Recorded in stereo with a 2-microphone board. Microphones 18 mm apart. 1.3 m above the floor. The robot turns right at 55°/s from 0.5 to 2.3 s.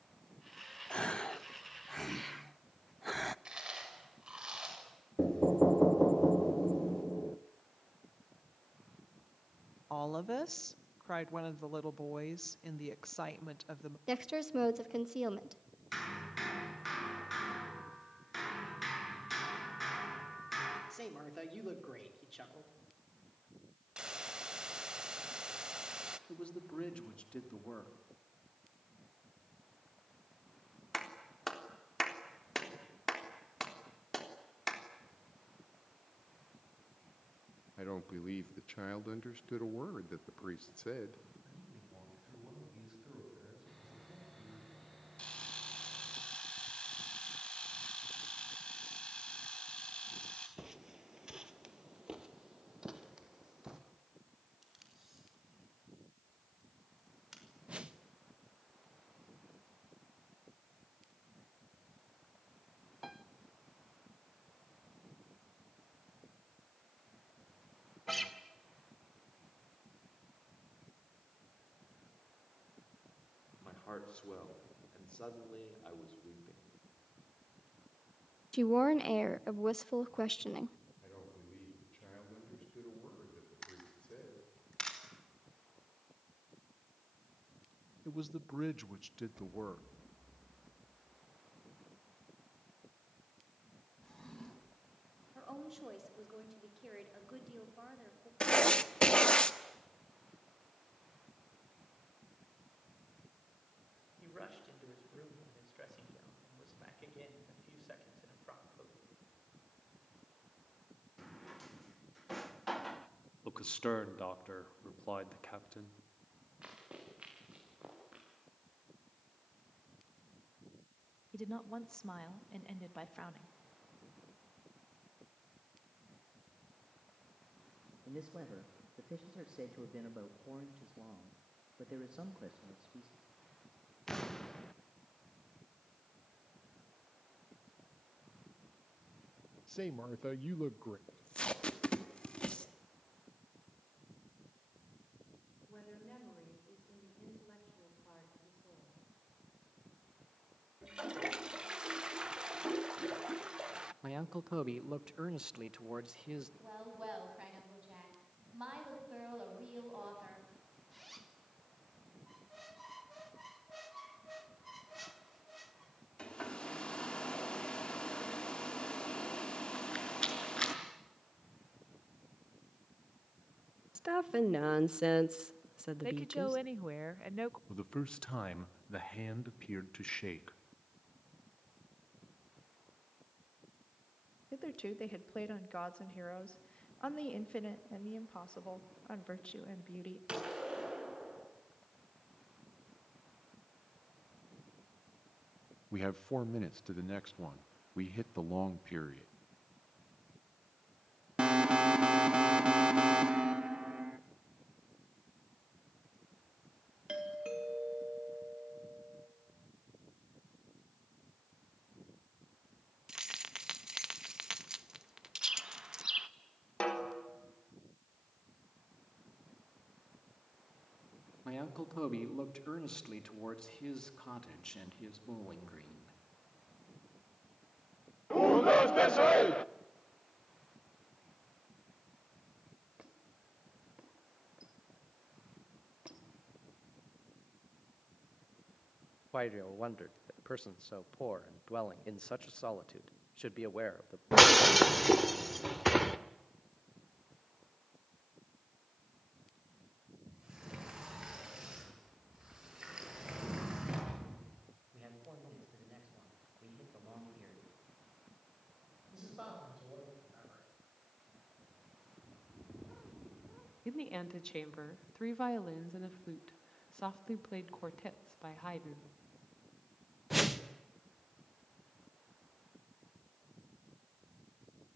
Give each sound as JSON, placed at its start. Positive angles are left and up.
{"t": 0.9, "sound": "a gasp", "azimuth_deg": 100, "distance_m": 0.7}
{"t": 3.5, "sound": "chewing", "side_deg": -50, "distance_m": 7.0}
{"t": 5.2, "sound": "knocking", "side_deg": 50, "distance_m": 0.7}
{"t": 9.9, "sound": "a woman speaking", "side_deg": 20, "distance_m": 0.7}
{"t": 14.1, "sound": "a woman speaking", "side_deg": -25, "distance_m": 1.3}
{"t": 15.9, "sound": "hammering", "side_deg": 5, "distance_m": 7.5}
{"t": 20.9, "sound": "a man speaking", "side_deg": 15, "distance_m": 4.5}
{"t": 24.0, "sound": "a hiss", "side_deg": -45, "distance_m": 1.4}
{"t": 26.3, "sound": "a man speaking", "side_deg": 85, "distance_m": 3.0}
{"t": 30.9, "sound": "a clap", "side_deg": 20, "distance_m": 3.5}
{"t": 37.8, "sound": "a man speaking", "side_deg": 55, "distance_m": 1.0}
{"t": 41.4, "sound": "a man speaking", "side_deg": -30, "distance_m": 10.0}
{"t": 43.7, "sound": "sawing", "side_deg": 15, "distance_m": 8.5}
{"t": 45.2, "sound": "a camera shutter", "side_deg": 75, "distance_m": 4.5}
{"t": 50.6, "sound": "footsteps", "side_deg": -25, "distance_m": 1.6}
{"t": 54.6, "sound": "tape being pulled", "side_deg": -15, "distance_m": 5.5}
{"t": 57.7, "sound": "a whoosh", "side_deg": -80, "distance_m": 1.4}
{"t": 63.0, "sound": "a piano", "side_deg": -5, "distance_m": 1.1}
{"t": 68.1, "sound": "a guitar", "side_deg": 5, "distance_m": 2.5}
{"t": 73.6, "sound": "a man speaking", "side_deg": 75, "distance_m": 4.5}
{"t": 78.5, "sound": "a woman speaking", "side_deg": 25, "distance_m": 0.7}
{"t": 81.0, "sound": "a man speaking", "side_deg": 70, "distance_m": 6.5}
{"t": 83.6, "sound": "a camera shutter", "side_deg": 40, "distance_m": 5.0}
{"t": 88.0, "sound": "a man speaking", "side_deg": 0, "distance_m": 0.9}
{"t": 89.3, "sound": "an explosion", "side_deg": -80, "distance_m": 3.5}
{"t": 94.0, "sound": "a drawer", "side_deg": 35, "distance_m": 5.5}
{"t": 95.3, "sound": "a woman speaking", "side_deg": -20, "distance_m": 4.5}
{"t": 98.4, "sound": "writing", "side_deg": 65, "distance_m": 1.2}
{"t": 104.2, "sound": "a man speaking", "side_deg": 5, "distance_m": 6.0}
{"t": 111.2, "sound": "a drawer", "side_deg": 10, "distance_m": 1.0}
{"t": 113.5, "sound": "a man speaking", "side_deg": 80, "distance_m": 1.7}
{"t": 116.6, "sound": "running footsteps", "side_deg": -65, "distance_m": 8.0}
{"t": 121.3, "sound": "a woman speaking", "side_deg": 35, "distance_m": 2.0}
{"t": 128.1, "sound": "a man speaking", "side_deg": -55, "distance_m": 2.0}
{"t": 134.1, "sound": "an explosion", "side_deg": 25, "distance_m": 0.9}
{"t": 139.7, "sound": "a man speaking", "side_deg": 25, "distance_m": 0.5}
{"t": 141.1, "sound": "tape being pulled", "side_deg": 75, "distance_m": 1.5}
{"t": 145.7, "sound": "a woman speaking", "side_deg": 75, "distance_m": 6.0}
{"t": 150.8, "sound": "a toilet flushing", "side_deg": -50, "distance_m": 0.7}
{"t": 154.0, "sound": "a man speaking", "side_deg": -40, "distance_m": 0.9}
{"t": 156.6, "sound": "a woman speaking", "side_deg": -65, "distance_m": 10.0}
{"t": 160.9, "sound": "a zipper", "side_deg": 0, "distance_m": 3.5}
{"t": 162.3, "sound": "a squeak", "side_deg": -5, "distance_m": 1.8}
{"t": 166.2, "sound": "a hair dryer", "side_deg": 65, "distance_m": 1.5}
{"t": 169.8, "sound": "a rattle", "side_deg": 40, "distance_m": 6.0}
{"t": 173.9, "sound": "a woman speaking", "side_deg": -50, "distance_m": 1.0}
{"t": 176.0, "sound": "a woman speaking", "side_deg": -45, "distance_m": 0.5}
{"t": 177.7, "sound": "a man speaking", "side_deg": 55, "distance_m": 0.9}
{"t": 184.5, "sound": "a woman speaking", "side_deg": 80, "distance_m": 1.7}
{"t": 190.3, "sound": "a gunshot", "side_deg": -55, "distance_m": 9.5}
{"t": 195.9, "sound": "a man speaking", "side_deg": 30, "distance_m": 0.5}
{"t": 201.4, "sound": "an alarm", "side_deg": -60, "distance_m": 1.2}
{"t": 207.1, "sound": "a doorbell", "side_deg": -50, "distance_m": 5.5}
{"t": 213.1, "sound": "keys jangling", "side_deg": -35, "distance_m": 0.8}
{"t": 215.4, "sound": "a bird", "side_deg": -50, "distance_m": 1.3}
{"t": 216.8, "sound": "a snare drum", "side_deg": 65, "distance_m": 4.0}
{"t": 221.4, "sound": "a man speaking", "side_deg": 40, "distance_m": 3.0}
{"t": 228.3, "sound": "a shout", "side_deg": 55, "distance_m": 0.7}
{"t": 233.0, "sound": "a squeak", "side_deg": -70, "distance_m": 3.0}
{"t": 239.3, "sound": "a man speaking", "side_deg": 55, "distance_m": 0.7}
{"t": 244.3, "sound": "breaking glass", "side_deg": 0, "distance_m": 1.1}
{"t": 250.3, "sound": "a sliding door", "side_deg": -45, "distance_m": 9.5}
{"t": 254.9, "sound": "a man speaking", "side_deg": -85, "distance_m": 7.5}
{"t": 259.1, "sound": "a man speaking", "side_deg": -30, "distance_m": 8.5}
{"t": 262.2, "sound": "a bird", "side_deg": 5, "distance_m": 2.5}
{"t": 263.9, "sound": "a woman speaking", "side_deg": 45, "distance_m": 1.6}
{"t": 270.3, "sound": "a whoosh", "side_deg": -5, "distance_m": 1.4}